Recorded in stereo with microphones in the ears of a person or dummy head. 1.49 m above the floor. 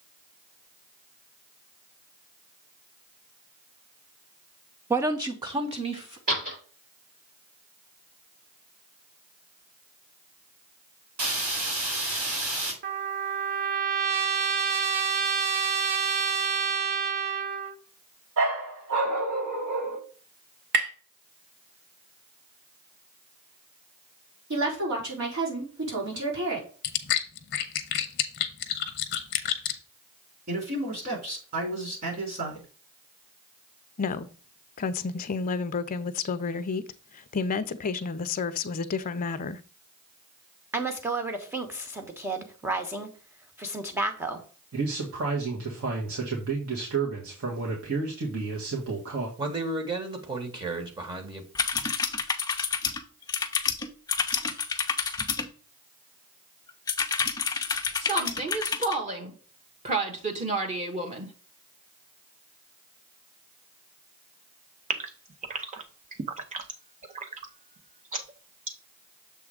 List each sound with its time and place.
4.9 s a woman speaking: 10° right (ahead or behind), 0.7 m; by 6.2 s 30° right (ahead or behind), 2 m
6.3 s a door slam: 45° right (ahead or behind), 4.5 m
11.2 s a hiss: 80° right, 4 m
12.8 s a trumpet: 35° right (ahead or behind), 0.5 m
18.4 s a dog barking: 75° right (ahead or behind), 3.5 m
20.7 s tapping: 50° right (ahead or behind), 1.8 m
24.5 s a woman speaking: 60° right (ahead or behind), 3.5 m
26.8 s chewing: 40° left (ahead or behind), 0.7 m
30.5 s a man speaking: 45° right (ahead or behind), 4 m
34.0 s a woman speaking: 40° left (ahead or behind), 0.6 m
40.7 s a woman speaking: 10° right (ahead or behind), 1.2 m
44.7 s a man speaking: 80° right, 1.9 m
49.4 s a man speaking: 25° right (ahead or behind), 1.5 m
51.5 s typing on a keyboard: 20° left (ahead or behind), 0.7 m
58.0 s a woman speaking: 40° right (ahead or behind), 1.4 m
64.9 s a gasp: 35° right (ahead or behind), 0.8 m